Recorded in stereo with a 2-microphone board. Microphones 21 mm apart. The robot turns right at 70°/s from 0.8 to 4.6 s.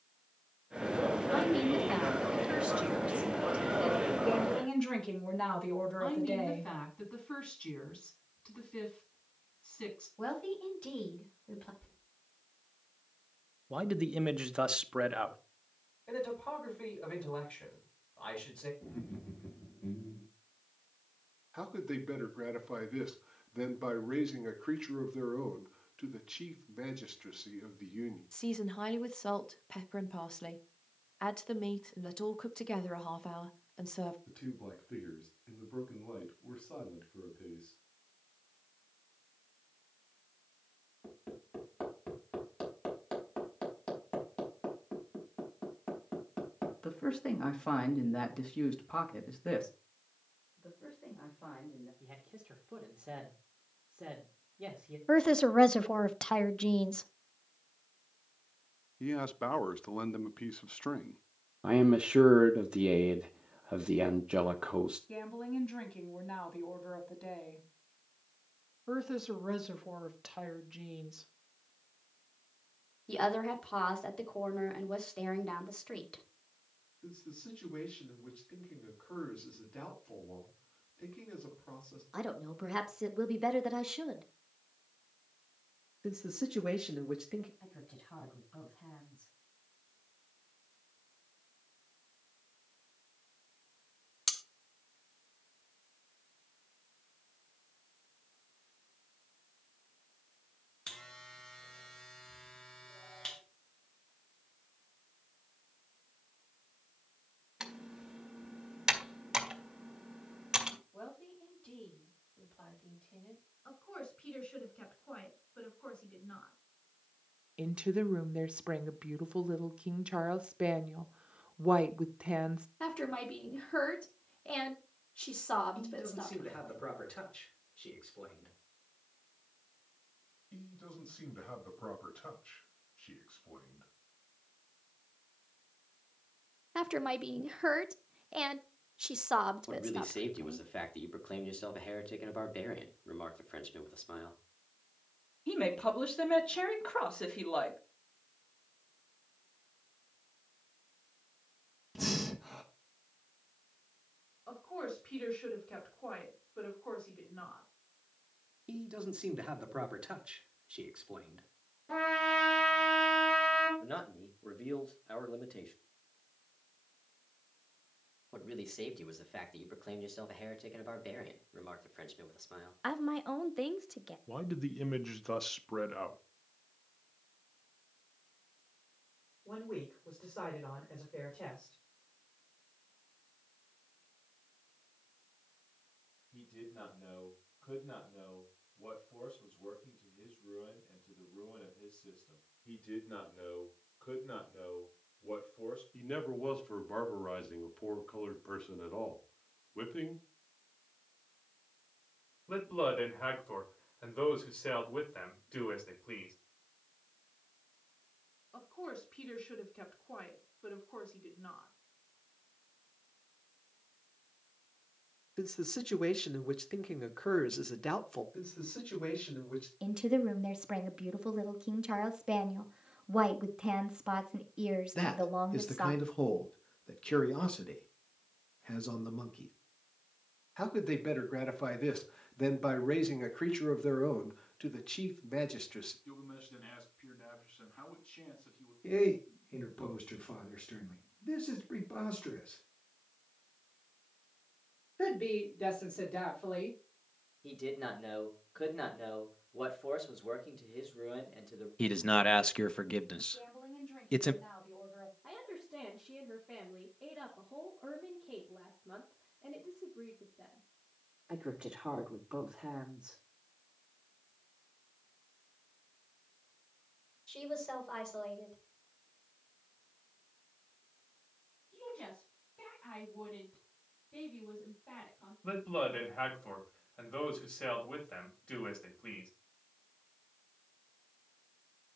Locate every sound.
1.3 s a woman speaking: 150° left, 1.9 m; by 4.0 s 20° right, 1.9 m
4.2 s a woman speaking: 20° left (ahead or behind), 4 m; by 6.7 s 45° left (ahead or behind), 4 m
6.0 s a woman speaking: 70° left (ahead or behind), 7 m
10.2 s a woman speaking: 70° left (ahead or behind), 5 m
11.8 s a whoosh: 60° left (ahead or behind), 1.3 m
13.7 s a man speaking: 50° right (ahead or behind), 0.7 m
16.1 s a man speaking: 75° left (ahead or behind), 6.5 m
18.8 s laughter: 75° left (ahead or behind), 2.5 m
21.5 s a man speaking: 20° right (ahead or behind), 1.9 m
28.3 s a woman speaking: 40° left (ahead or behind), 1.0 m
34.3 s a man speaking: 65° left (ahead or behind), 2.5 m
41.0 s hammering: 60° left (ahead or behind), 4.5 m
46.8 s a man speaking: 50° left (ahead or behind), 2 m
50.6 s a man speaking: 70° left (ahead or behind), 3.5 m
52.0 s a man speaking: 55° right (ahead or behind), 1.8 m
55.1 s a woman speaking: 40° left (ahead or behind), 0.6 m
59.0 s a man speaking: 55° left (ahead or behind), 0.6 m
61.6 s a man speaking: 55° right (ahead or behind), 0.6 m
65.1 s a woman speaking: 55° left (ahead or behind), 2 m
68.9 s a woman speaking: 15° right (ahead or behind), 1.5 m
73.1 s a woman speaking: 45° left (ahead or behind), 2 m
77.0 s a man speaking: 75° left (ahead or behind), 6.5 m
82.1 s a woman speaking: 20° right (ahead or behind), 1.7 m
86.0 s a man speaking: 25° right (ahead or behind), 1.2 m
87.6 s a woman speaking: 85° left, 8 m
94.3 s cutlery clinking: 15° left (ahead or behind), 0.8 m
100.9 s a buzzer: 40° left (ahead or behind), 2.5 m
107.6 s typing on a keyboard: 30° right (ahead or behind), 2 m
110.9 s a woman speaking: 75° left (ahead or behind), 6.5 m
113.7 s a woman speaking: 65° left (ahead or behind), 4.5 m
117.6 s a woman speaking: 65° right (ahead or behind), 0.8 m
122.8 s a woman speaking: 75° left (ahead or behind), 3.5 m
125.8 s a man speaking: 90° left, 8 m
130.5 s a man speaking: 80° left, 6.5 m
136.8 s a woman speaking: 40° right (ahead or behind), 0.7 m
139.7 s a man speaking: 75° left (ahead or behind), 2.0 m
145.5 s a woman speaking: 60° left (ahead or behind), 2.5 m
151.9 s breathing: centre (ahead or behind), 1.2 m
154.5 s a woman speaking: 85° left, 4 m
158.7 s a man speaking: 55° right (ahead or behind), 2.0 m
161.9 s a trumpet: 55° left (ahead or behind), 4 m
163.8 s a man speaking: 55° left (ahead or behind), 1.8 m
168.3 s a man speaking: 20° left (ahead or behind), 2 m
172.8 s a woman speaking: 5° right (ahead or behind), 0.7 m
174.3 s a man speaking: 10° left (ahead or behind), 0.7 m
179.4 s a man speaking: 80° left, 4 m
186.3 s a man speaking: 80° left, 7 m
192.7 s a man speaking: 85° left, 5 m
195.9 s a man speaking: 50° left (ahead or behind), 2 m
202.5 s a man speaking: 80° left, 5 m
208.5 s a woman speaking: 75° left (ahead or behind), 2 m
215.4 s a man speaking: 30° left (ahead or behind), 1.0 m
218.3 s a man speaking: 80° left, 4.5 m
219.8 s a woman speaking: 40° right (ahead or behind), 1.4 m
224.9 s a man speaking: 50° left (ahead or behind), 1.0 m
230.6 s a man speaking: 35° left (ahead or behind), 1.8 m
236.1 s a man speaking: 75° left (ahead or behind), 6 m
238.8 s a man speaking: 75° left (ahead or behind), 1.8 m
245.0 s a woman speaking: 75° left (ahead or behind), 3.5 m
247.4 s a man speaking: 20° left (ahead or behind), 3 m
251.8 s a man speaking: 45° left (ahead or behind), 0.7 m
253.3 s a woman speaking: 70° left (ahead or behind), 6 m
255.2 s a woman speaking: 10° left (ahead or behind), 2.5 m
261.3 s a woman speaking: 35° right (ahead or behind), 2.5 m
267.3 s a woman speaking: 40° left (ahead or behind), 4.5 m
271.7 s a woman speaking: 70° left (ahead or behind), 4.5 m
275.4 s a man speaking: 70° left (ahead or behind), 5 m